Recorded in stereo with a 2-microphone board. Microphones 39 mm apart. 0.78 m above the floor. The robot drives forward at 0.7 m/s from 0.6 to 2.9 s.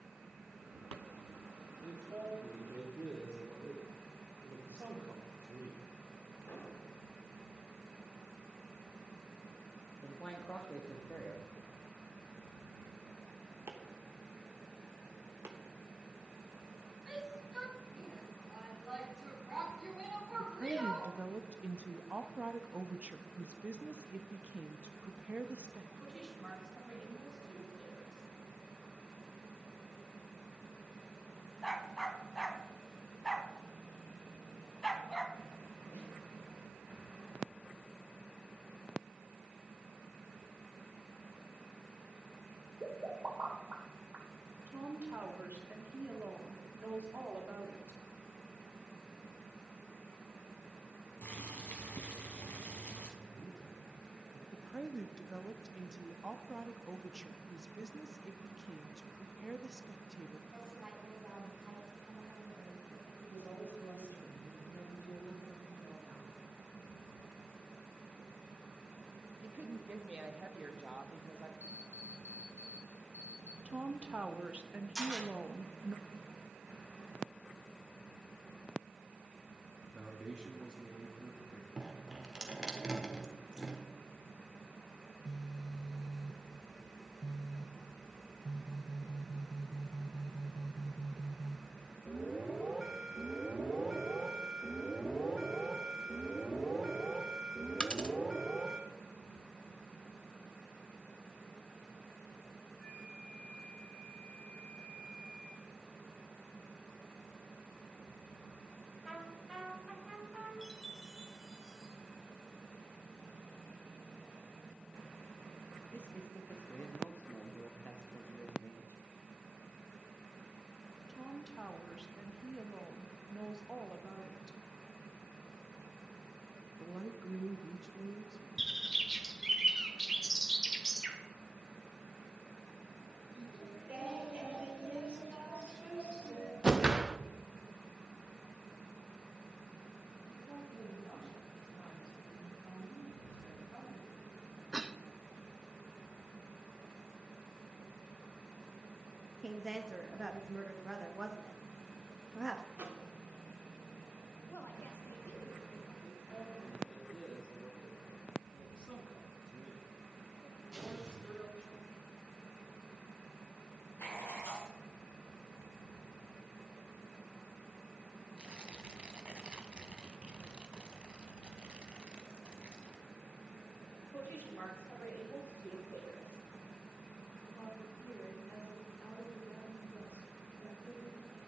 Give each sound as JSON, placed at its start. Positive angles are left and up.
{"t": 1.8, "sound": "a man speaking", "side_deg": -70, "distance_m": 1.6}
{"t": 6.5, "sound": "an explosion", "side_deg": 85, "distance_m": 1.4}
{"t": 10.0, "sound": "a man speaking", "side_deg": 35, "distance_m": 0.9}
{"t": 13.7, "sound": "chopping", "side_deg": -80, "distance_m": 1.3}
{"t": 17.1, "sound": "a shout", "side_deg": 5, "distance_m": 5.0}
{"t": 20.4, "sound": "a woman speaking", "side_deg": -40, "distance_m": 0.7}
{"t": 25.9, "sound": "a woman speaking", "side_deg": -20, "distance_m": 6.0}
{"t": 31.6, "sound": "a dog barking", "side_deg": 15, "distance_m": 1.2}
{"t": 35.9, "sound": "a snare drum", "side_deg": 50, "distance_m": 4.0}
{"t": 42.8, "sound": "a pop", "side_deg": -35, "distance_m": 2.5}
{"t": 44.7, "sound": "a woman speaking", "side_deg": -50, "distance_m": 1.9}
{"t": 51.2, "sound": "boiling", "side_deg": 50, "distance_m": 1.5}
{"t": 53.2, "sound": "a man speaking", "side_deg": 20, "distance_m": 4.0}
{"t": 54.5, "sound": "a woman speaking", "side_deg": -15, "distance_m": 0.7}
{"t": 60.5, "sound": "a woman speaking", "side_deg": -20, "distance_m": 6.0}
{"t": 63.2, "sound": "a woman speaking", "side_deg": 65, "distance_m": 4.5}
{"t": 69.4, "sound": "a woman speaking", "side_deg": -35, "distance_m": 1.0}
{"t": 71.6, "sound": "an alarm clock", "side_deg": -55, "distance_m": 1.0}
{"t": 73.7, "sound": "a woman speaking", "side_deg": -35, "distance_m": 0.7}
{"t": 75.0, "sound": "a camera shutter", "side_deg": 10, "distance_m": 6.0}
{"t": 79.8, "sound": "a man speaking", "side_deg": -25, "distance_m": 1.6}
{"t": 81.8, "sound": "dripping", "side_deg": -15, "distance_m": 1.5}
{"t": 85.2, "sound": "a phone buzzing", "side_deg": 10, "distance_m": 0.5}
{"t": 92.1, "sound": "an alarm", "side_deg": -15, "distance_m": 3.0}
{"t": 97.8, "sound": "a dropped coin", "side_deg": 25, "distance_m": 0.5}
{"t": 102.8, "sound": "a flute", "side_deg": 30, "distance_m": 1.1}
{"t": 109.0, "sound": "a trumpet", "side_deg": 15, "distance_m": 5.5}
{"t": 110.6, "sound": "a chime", "side_deg": -5, "distance_m": 1.3}
{"t": 115.9, "sound": "a man speaking", "side_deg": 45, "distance_m": 0.8}
{"t": 121.1, "sound": "a woman speaking", "side_deg": -20, "distance_m": 1.0}
{"t": 126.8, "sound": "a woman speaking", "side_deg": 10, "distance_m": 0.6}
{"t": 128.6, "sound": "a bird", "side_deg": -5, "distance_m": 1.5}
{"t": 133.3, "sound": "singing", "side_deg": -30, "distance_m": 3.0}
{"t": 136.6, "sound": "a whoosh", "side_deg": -20, "distance_m": 0.6}
{"t": 140.3, "sound": "a woman speaking", "side_deg": 30, "distance_m": 5.0}
{"t": 144.7, "sound": "a cough", "side_deg": -20, "distance_m": 0.6}
{"t": 149.4, "sound": "a woman speaking", "side_deg": -15, "distance_m": 0.7}
{"t": 152.7, "sound": "a microwave", "side_deg": -55, "distance_m": 1.1}
{"t": 154.5, "sound": "a woman speaking", "side_deg": 60, "distance_m": 1.9}
{"t": 156.0, "sound": "a man speaking", "side_deg": 30, "distance_m": 1.8}
{"t": 160.7, "sound": "an explosion", "side_deg": -15, "distance_m": 3.5}
{"t": 164.0, "sound": "writing", "side_deg": 55, "distance_m": 3.0}
{"t": 168.4, "sound": "tearing paper", "side_deg": -30, "distance_m": 0.8}
{"t": 174.1, "sound": "a woman speaking", "side_deg": 70, "distance_m": 5.5}
{"t": 177.5, "sound": "a woman speaking", "side_deg": 85, "distance_m": 6.5}